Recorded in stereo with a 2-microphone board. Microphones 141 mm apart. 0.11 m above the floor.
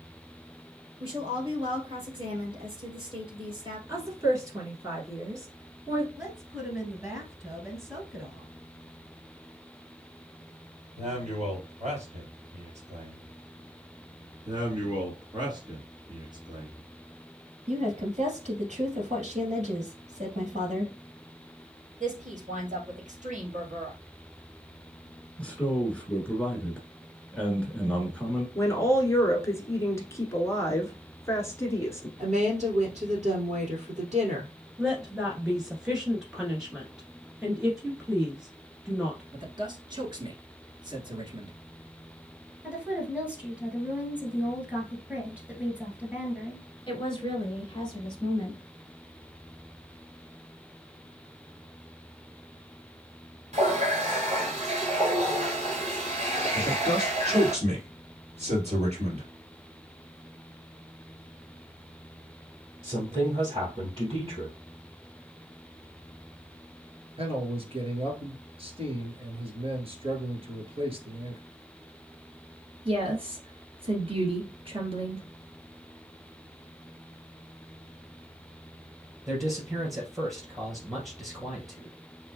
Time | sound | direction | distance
1.0 | a woman speaking | 35° right (ahead or behind) | 1.9 m
3.9 | a woman speaking | 25° right (ahead or behind) | 1.5 m
6.2 | a woman speaking | 20° right (ahead or behind) | 1.6 m
11.0 | a man speaking | 55° right (ahead or behind) | 2.5 m
14.4 | a man speaking | 30° right (ahead or behind) | 1.5 m
17.7 | a woman speaking | 55° right (ahead or behind) | 2 m
22.0 | a woman speaking | 60° right (ahead or behind) | 2.5 m
25.4 | a man speaking | 10° left (ahead or behind) | 1.3 m
28.6 | a woman speaking | 20° left (ahead or behind) | 1.1 m
32.2 | a woman speaking | 55° right (ahead or behind) | 2 m
34.8 | a woman speaking | 5° right (ahead or behind) | 1.2 m
39.3 | a man speaking | 35° right (ahead or behind) | 1.3 m
42.6 | a woman speaking | 10° right (ahead or behind) | 1.7 m
46.9 | a woman speaking | 35° left (ahead or behind) | 1.2 m
53.5 | a running tap | 50° right (ahead or behind) | 1.7 m
56.5 | a man speaking | 50° right (ahead or behind) | 2.5 m
62.8 | a woman speaking | 35° right (ahead or behind) | 2.5 m
67.2 | a man speaking | 45° right (ahead or behind) | 1.5 m
72.8 | a woman speaking | 40° right (ahead or behind) | 1.5 m
79.3 | a man speaking | 25° right (ahead or behind) | 1.6 m